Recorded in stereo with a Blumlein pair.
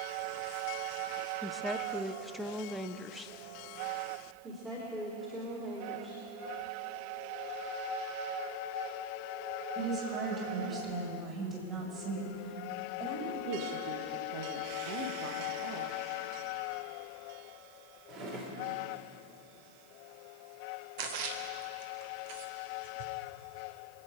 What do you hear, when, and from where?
1.4 s a woman speaking: straight ahead, 0.8 m
4.4 s a woman speaking: 10° right, 3 m
9.8 s a woman speaking: 25° right, 6.5 m
13.5 s a woman speaking: 40° right, 1.4 m
18.1 s a drawer: 35° right, 2.5 m
21.0 s a splash: 50° right, 1.5 m